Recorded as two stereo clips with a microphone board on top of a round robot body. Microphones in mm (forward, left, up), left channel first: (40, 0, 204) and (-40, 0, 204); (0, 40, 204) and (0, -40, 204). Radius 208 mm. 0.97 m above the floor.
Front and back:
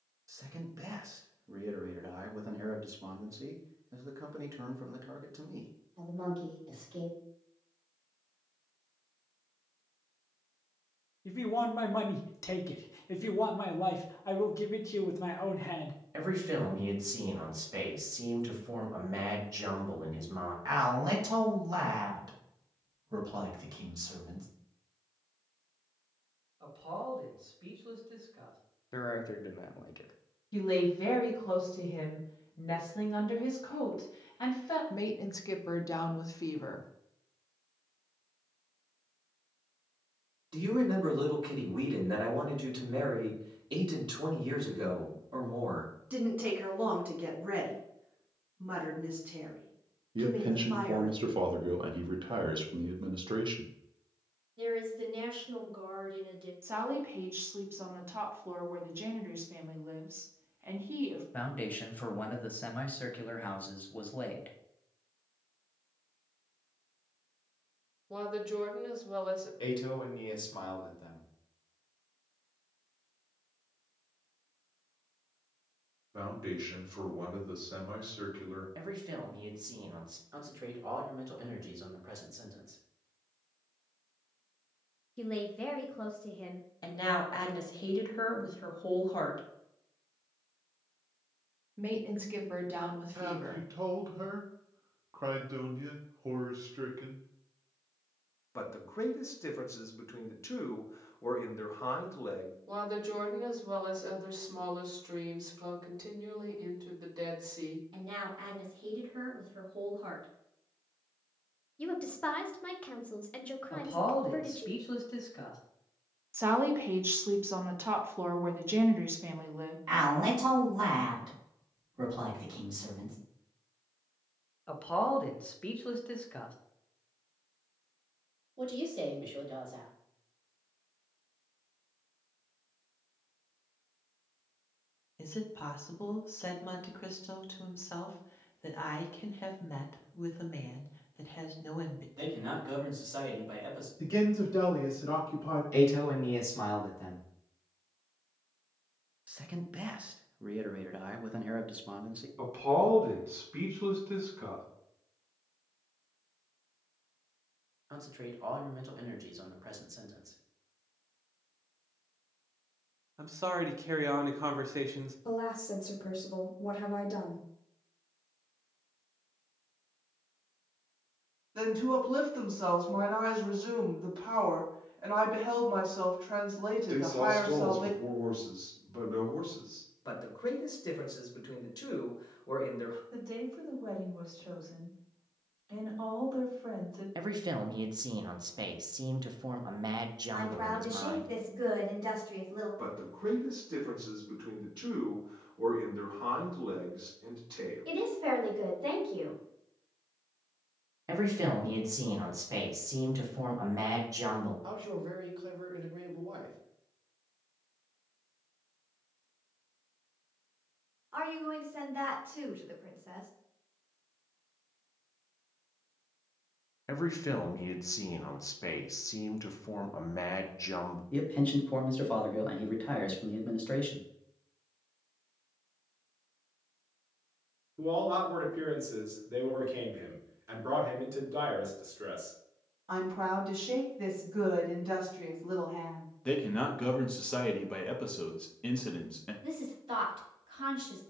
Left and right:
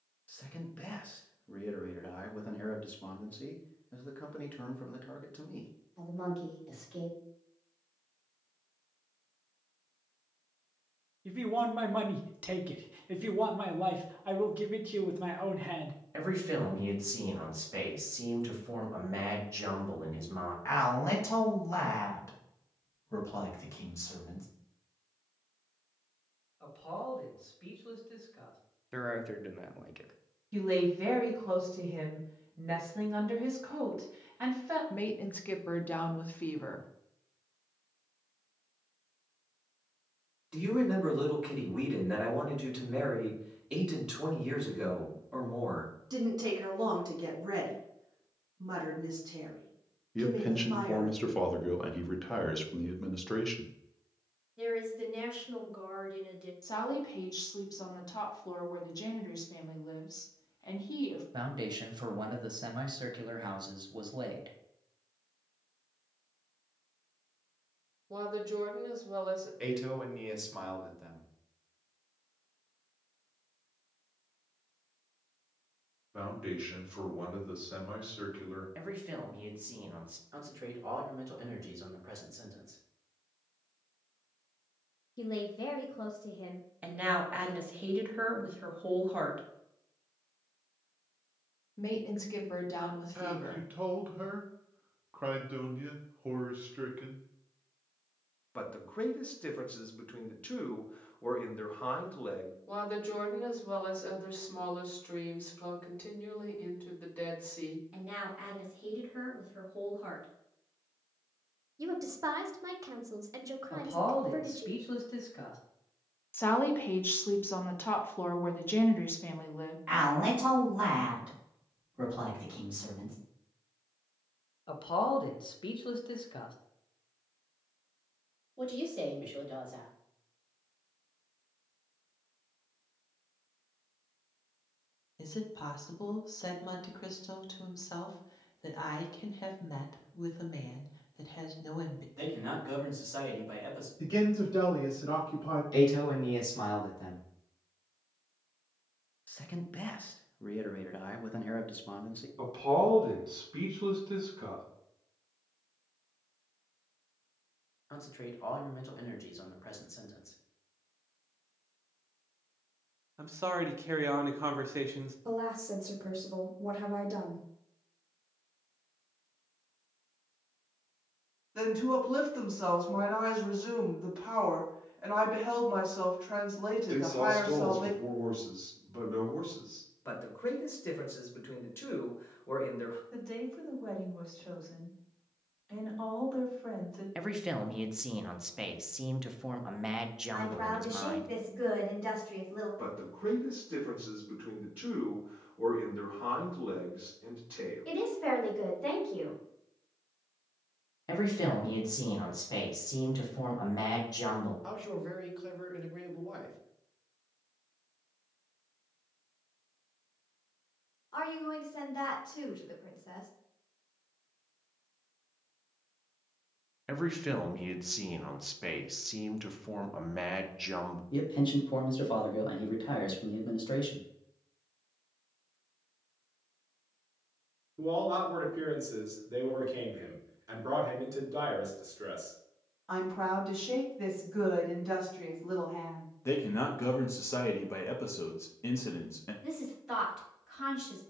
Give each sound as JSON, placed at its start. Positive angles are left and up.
{"t": 0.3, "sound": "a man speaking", "azimuth_deg": 155, "distance_m": 0.9}
{"t": 6.0, "sound": "a woman speaking", "azimuth_deg": -175, "distance_m": 1.6}
{"t": 11.2, "sound": "a man speaking", "azimuth_deg": -30, "distance_m": 0.6}
{"t": 16.1, "sound": "a man speaking", "azimuth_deg": -140, "distance_m": 1.4}
{"t": 20.6, "sound": "a man speaking", "azimuth_deg": 145, "distance_m": 1.2}
{"t": 26.6, "sound": "a man speaking", "azimuth_deg": 170, "distance_m": 1.5}
{"t": 28.9, "sound": "a man speaking", "azimuth_deg": 0, "distance_m": 0.6}
{"t": 30.5, "sound": "a woman speaking", "azimuth_deg": -20, "distance_m": 0.8}
{"t": 34.9, "sound": "a woman speaking", "azimuth_deg": 25, "distance_m": 0.6}
{"t": 40.5, "sound": "a man speaking", "azimuth_deg": -170, "distance_m": 1.6}
{"t": 46.1, "sound": "a woman speaking", "azimuth_deg": -115, "distance_m": 1.2}
{"t": 50.1, "sound": "a man speaking", "azimuth_deg": 180, "distance_m": 0.6}
{"t": 54.6, "sound": "a woman speaking", "azimuth_deg": -165, "distance_m": 0.9}
{"t": 56.6, "sound": "a woman speaking", "azimuth_deg": 120, "distance_m": 0.8}
{"t": 61.3, "sound": "a man speaking", "azimuth_deg": -70, "distance_m": 0.7}
{"t": 68.1, "sound": "a woman speaking", "azimuth_deg": -105, "distance_m": 0.9}
{"t": 69.6, "sound": "a man speaking", "azimuth_deg": -5, "distance_m": 0.9}
{"t": 76.1, "sound": "a man speaking", "azimuth_deg": -165, "distance_m": 1.6}
{"t": 78.8, "sound": "a man speaking", "azimuth_deg": -160, "distance_m": 0.9}
{"t": 80.3, "sound": "a man speaking", "azimuth_deg": -140, "distance_m": 1.4}
{"t": 85.2, "sound": "a woman speaking", "azimuth_deg": 75, "distance_m": 0.6}
{"t": 86.8, "sound": "a woman speaking", "azimuth_deg": -25, "distance_m": 1.0}
{"t": 91.8, "sound": "a woman speaking", "azimuth_deg": 120, "distance_m": 1.0}
{"t": 93.2, "sound": "a man speaking", "azimuth_deg": -155, "distance_m": 0.6}
{"t": 98.5, "sound": "a man speaking", "azimuth_deg": 25, "distance_m": 0.8}
{"t": 102.7, "sound": "a woman speaking", "azimuth_deg": 160, "distance_m": 1.4}
{"t": 107.9, "sound": "a woman speaking", "azimuth_deg": -165, "distance_m": 1.2}
{"t": 111.8, "sound": "a woman speaking", "azimuth_deg": -70, "distance_m": 0.7}
{"t": 113.7, "sound": "a man speaking", "azimuth_deg": 40, "distance_m": 1.1}
{"t": 116.3, "sound": "a woman speaking", "azimuth_deg": 140, "distance_m": 0.7}
{"t": 119.9, "sound": "a man speaking", "azimuth_deg": -160, "distance_m": 1.4}
{"t": 124.7, "sound": "a man speaking", "azimuth_deg": 75, "distance_m": 0.5}
{"t": 128.6, "sound": "a woman speaking", "azimuth_deg": -165, "distance_m": 1.8}
{"t": 135.2, "sound": "a woman speaking", "azimuth_deg": 55, "distance_m": 0.8}
{"t": 142.2, "sound": "a man speaking", "azimuth_deg": -145, "distance_m": 1.8}
{"t": 144.0, "sound": "a man speaking", "azimuth_deg": 50, "distance_m": 1.1}
{"t": 145.7, "sound": "a man speaking", "azimuth_deg": 55, "distance_m": 1.3}
{"t": 149.3, "sound": "a man speaking", "azimuth_deg": 130, "distance_m": 0.7}
{"t": 152.4, "sound": "a man speaking", "azimuth_deg": -120, "distance_m": 1.2}
{"t": 157.9, "sound": "a man speaking", "azimuth_deg": 140, "distance_m": 0.9}
{"t": 163.2, "sound": "a man speaking", "azimuth_deg": -140, "distance_m": 0.6}
{"t": 165.2, "sound": "a woman speaking", "azimuth_deg": -35, "distance_m": 0.6}
{"t": 171.6, "sound": "a woman speaking", "azimuth_deg": -165, "distance_m": 1.6}
{"t": 176.9, "sound": "a man speaking", "azimuth_deg": -140, "distance_m": 1.6}
{"t": 180.1, "sound": "a man speaking", "azimuth_deg": 30, "distance_m": 1.0}
{"t": 183.1, "sound": "a woman speaking", "azimuth_deg": 175, "distance_m": 2.0}
{"t": 187.2, "sound": "a man speaking", "azimuth_deg": -170, "distance_m": 0.6}
{"t": 190.3, "sound": "a woman speaking", "azimuth_deg": -160, "distance_m": 1.6}
{"t": 192.8, "sound": "a man speaking", "azimuth_deg": -160, "distance_m": 1.5}
{"t": 197.8, "sound": "a woman speaking", "azimuth_deg": 170, "distance_m": 1.3}
{"t": 201.1, "sound": "a man speaking", "azimuth_deg": 130, "distance_m": 0.9}
{"t": 204.6, "sound": "a man speaking", "azimuth_deg": -175, "distance_m": 1.1}
{"t": 211.1, "sound": "a woman speaking", "azimuth_deg": 115, "distance_m": 1.0}
{"t": 216.9, "sound": "a man speaking", "azimuth_deg": -5, "distance_m": 0.7}
{"t": 221.1, "sound": "a man speaking", "azimuth_deg": 75, "distance_m": 0.8}
{"t": 227.8, "sound": "a man speaking", "azimuth_deg": -130, "distance_m": 1.8}
{"t": 232.9, "sound": "a woman speaking", "azimuth_deg": 180, "distance_m": 1.9}
{"t": 236.2, "sound": "a man speaking", "azimuth_deg": 70, "distance_m": 0.8}
{"t": 239.4, "sound": "a woman speaking", "azimuth_deg": -175, "distance_m": 1.6}